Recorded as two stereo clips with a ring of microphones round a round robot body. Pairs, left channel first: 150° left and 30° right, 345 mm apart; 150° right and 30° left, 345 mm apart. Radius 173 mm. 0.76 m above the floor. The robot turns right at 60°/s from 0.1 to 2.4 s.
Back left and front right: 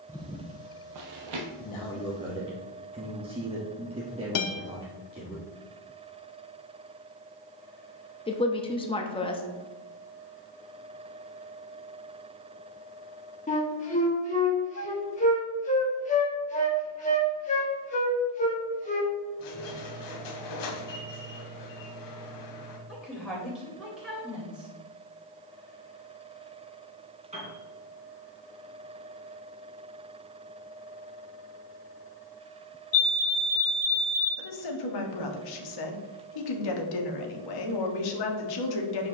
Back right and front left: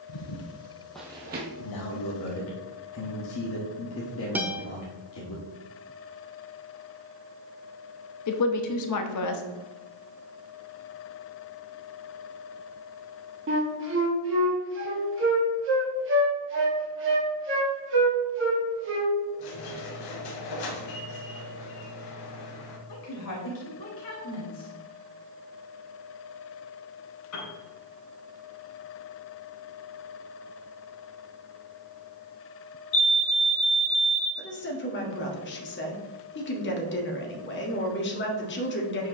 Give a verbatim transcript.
Now you upload it, and you will see that if there was a plot, it would... It would be too smart for us. I could hardly keep my countenance. Let us send for my brother, she said. He can get a dinner anyway, or we shall have the children getting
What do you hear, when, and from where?
0.1 s footsteps: 130° right, 1.3 m; by 1.5 s 25° right, 1.8 m
1.6 s a man speaking: 150° right, 1.4 m; by 5.3 s 100° right, 1.4 m
4.3 s a guitar: 115° left, 1.0 m
8.3 s a woman speaking: 140° right, 1.0 m
13.5 s a flute: 85° left, 1.8 m
19.4 s a squeak: 175° right, 1.5 m
22.9 s a woman speaking: 120° right, 3.5 m
27.3 s a piano: 100° right, 3.5 m
32.9 s a fire alarm: straight behind, 1.8 m
34.4 s a woman speaking: 155° left, 1.6 m